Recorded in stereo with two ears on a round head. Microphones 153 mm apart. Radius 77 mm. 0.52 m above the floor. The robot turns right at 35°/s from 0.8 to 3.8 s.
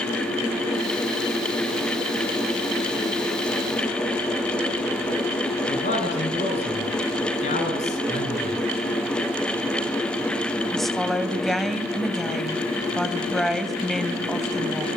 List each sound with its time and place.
5.7 s a man speaking: 40° left (ahead or behind), 8.5 m
10.7 s a woman speaking: centre (ahead or behind), 3 m